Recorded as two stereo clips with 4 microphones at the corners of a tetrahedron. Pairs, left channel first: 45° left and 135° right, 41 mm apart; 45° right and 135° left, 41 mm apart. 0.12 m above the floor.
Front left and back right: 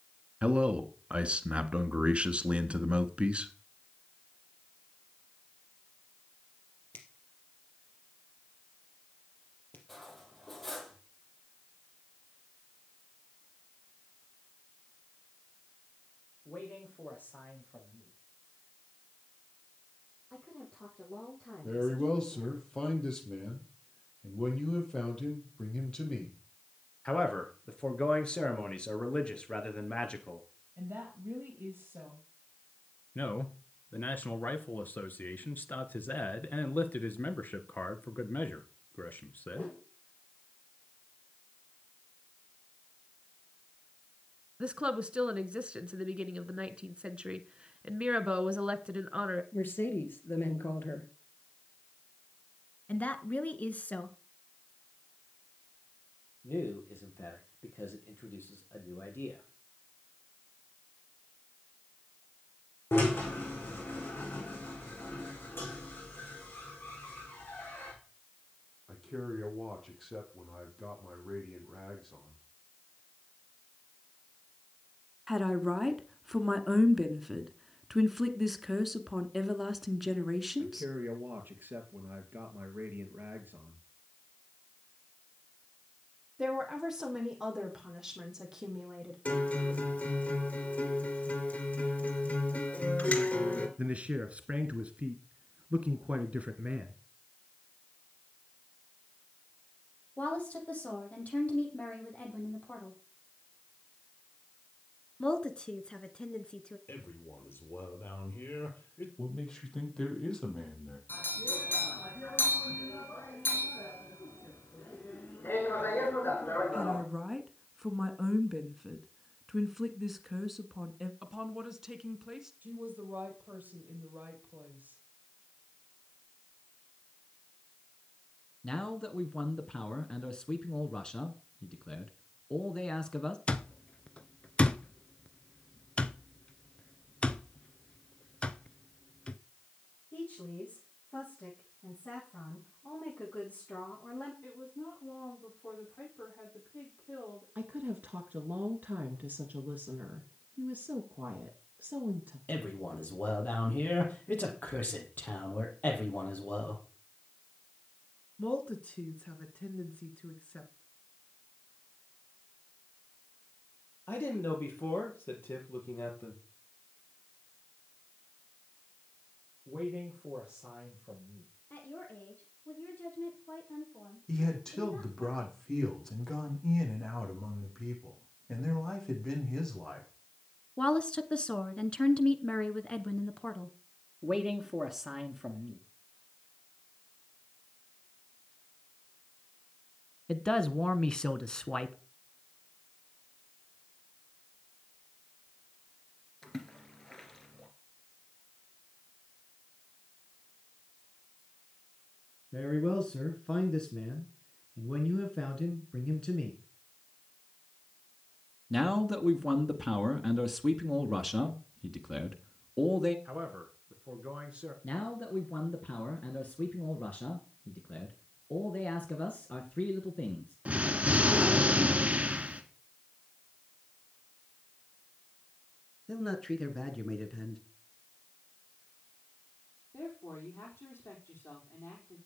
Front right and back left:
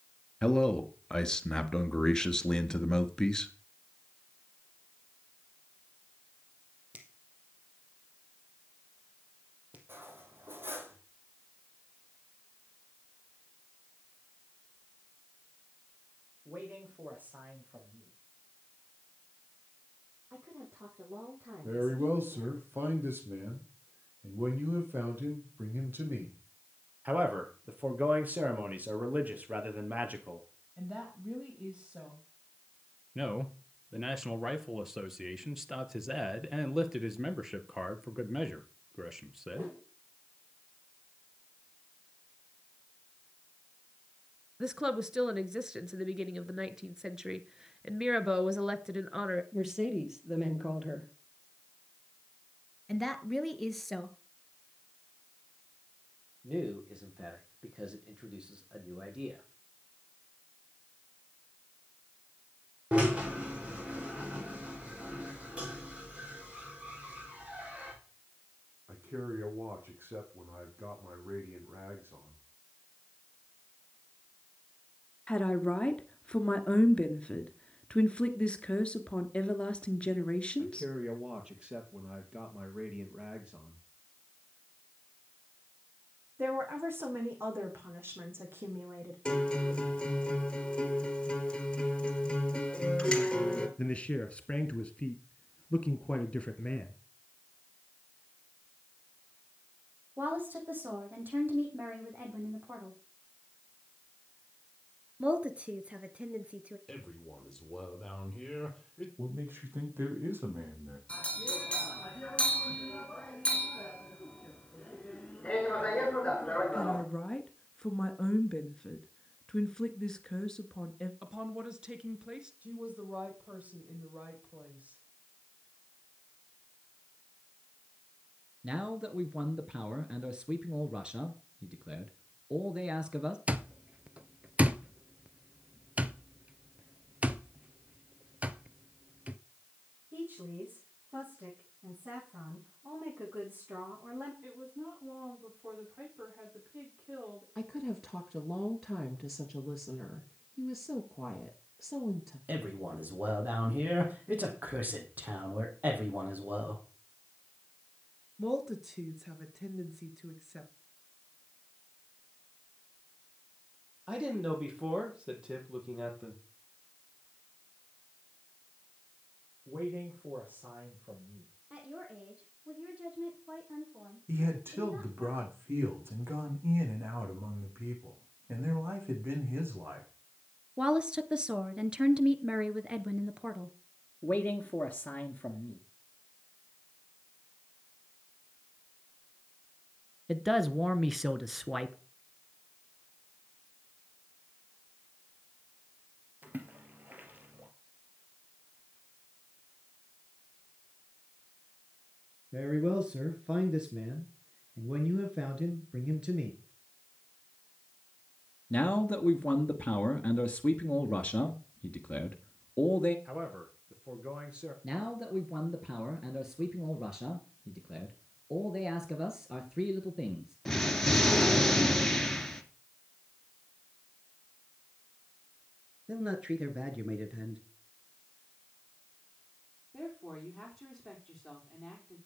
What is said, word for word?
Hello, I snapped ungraciously into the mouthpiece. Waiting for a sign from me. I could have talked a long time. Very well, sir. Find this man, and when you have found him, bring him to me. However, the foregoing ceremonies are religious rather than magical. And that really is so. No, the National Rifle Association stopped his ad and lifted his membership card for good measure, Gresham said. This club was still in existence in the beginning of the nineteenth century, and Mirabeau was elected in honor. Mercedes, the men called her. And that really is so. New is emphatic because it introduces a new idea. I carry a watch except when I've got my radiant rags on. Had I right, for my own benefit, to inflict this curse upon everlasting generations? I carry a watch except when I've got my radiant rags on. There were ever so many other punishments accumulated. Then the sheriff sprang to his feet, looking quite a different man. Wallace took the sword and turned to meet Murray with Edwin in the portal. Multitudes have a tendency to... Everyone is well down here. It... What makes you think there is a man there? Am I right, for my own benefit, to inflict this curse upon... Ev upon what is taking place? He was the right person in the right place. Now that we've won the power and are sweeping all Russia, he declared, all they ask of us... Peach leaves, fustic, and saffron all make a good straw or lemon. It was not long before the piper had the pig killed. I could have talked a long time to such a listener. He was so quiet, so intent. Everyone is well down here. It's a cursed town where everyone is well. Multitudes have a tendency to accept. I didn't know before, said Tiff, looking at the... Waiting for a sign from me. At your age, with your judgment quite unformed. He had tilled the broad fields and gone in and out among the people, and their life had been his life. Wallace took the sword and turned to meet Murray with Edwin in the portal. Waiting for a sign from me. It does warm me so to swipe. Very well, sir. Find this man, and when you have found him, bring him to me. Now that we've won the power and are sweeping all Russia, he declared, all they... However, the foregoing, sir... Now that we've won the power and are sweeping all Russia, he declared, all they ask of us are three little things. They'll not treat their bad, you may depend. Therefore, you have to respect yourself and act as...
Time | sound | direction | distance
0.4 | a man speaking | 100° right | 1.4 m
6.9 | a finger snap | 85° left | 3 m
9.9 | cutlery clinking | 130° left | 2.5 m
16.4 | a man speaking | 90° left | 5.5 m
20.3 | a woman speaking | 115° left | 5.5 m
21.6 | a man speaking | 115° left | 4.5 m
27.1 | a man speaking | 105° left | 2.5 m
30.8 | a woman speaking | 160° right | 3.5 m
33.1 | a man speaking | 55° left | 1.5 m
39.6 | a whoosh | 95° left | 7.5 m
44.6 | a woman speaking | 165° right | 1.2 m
49.5 | a woman speaking | 60° left | 2.5 m
52.9 | a woman speaking | 40° left | 1.3 m
56.4 | a man speaking | 70° left | 3.5 m
62.9 | a drill | 75° left | 6 m
68.9 | a man speaking | 135° left | 5 m
75.3 | a woman speaking | 50° right | 1.4 m
80.6 | a man speaking | 160° right | 3 m
86.4 | a woman speaking | 150° left | 5 m
89.2 | a guitar | 15° left | 2.5 m
93.8 | a man speaking | 90° right | 2 m
100.2 | a woman speaking | 100° left | 6 m
105.2 | a woman speaking | 100° left | 1.5 m
106.9 | a man speaking | 30° left | 3.5 m
109.2 | a man speaking | 115° left | 4.5 m
111.1 | a bell | 15° left | 3 m
116.7 | a woman speaking | 60° right | 1.3 m
121.2 | a woman speaking | 165° left | 1.6 m
122.6 | a woman speaking | straight behind | 4 m
128.6 | a man speaking | 95° left | 1.5 m
133.5 | an alarm clock | 100° left | 0.8 m
140.1 | a woman speaking | 95° left | 7 m
144.4 | a woman speaking | 90° left | 7 m
147.6 | a woman speaking | 140° right | 1.7 m
152.5 | a man speaking | 95° left | 4.5 m
158.4 | a woman speaking | 55° left | 1.8 m
164.1 | a man speaking | 65° left | 4 m
169.7 | a man speaking | 155° left | 4.5 m
171.7 | a woman speaking | 80° left | 4.5 m
174.3 | a man speaking | 125° left | 5 m
180.8 | a woman speaking | 85° left | 1.2 m
184.2 | a man speaking | 55° right | 1.3 m
190.3 | a man speaking | 55° left | 1.1 m
196.4 | a splash | 120° left | 2.5 m
202.5 | a man speaking | 95° left | 1.9 m
208.7 | a man speaking | 45° right | 1.2 m
213.2 | a man speaking | straight behind | 2 m
214.8 | a man speaking | 65° left | 2.0 m
220.7 | an explosion | 120° right | 1.9 m
226.1 | a man speaking | 110° left | 1.9 m
229.9 | a woman speaking | 40° left | 5 m